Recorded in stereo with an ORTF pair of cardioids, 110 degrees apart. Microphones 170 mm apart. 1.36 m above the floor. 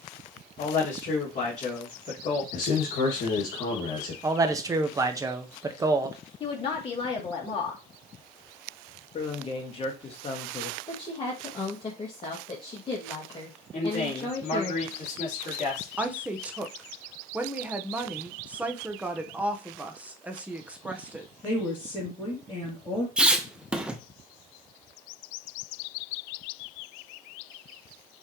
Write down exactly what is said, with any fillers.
All that is true, replied Joe, but gold. As soon as Carson and his comrades had... All that is true, replied Joe, but gold. He would not be liable at law. Burlingame jerked his thumb to her. But she had to own to herself that she did like her. In and vain, Marguerite her. dismissed her guest. I say took. When we had money, Cypher got it off of us, as he expressed it. They were simply and all...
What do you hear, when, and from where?
0.6 s a man speaking: 50° left, 2.0 m
2.5 s a man speaking: 60° left, 1.8 m
4.2 s a man speaking: 20° right, 1.0 m
6.4 s a woman speaking: 35° left, 2.5 m
9.1 s a man speaking: 35° left, 1.6 m
10.9 s a woman speaking: 30° left, 1.7 m
13.7 s a man speaking: 45° left, 3 m
16.0 s a woman speaking: 10° right, 0.9 m
21.4 s a woman speaking: 20° left, 2.5 m
23.2 s a squeak: 5° right, 0.7 m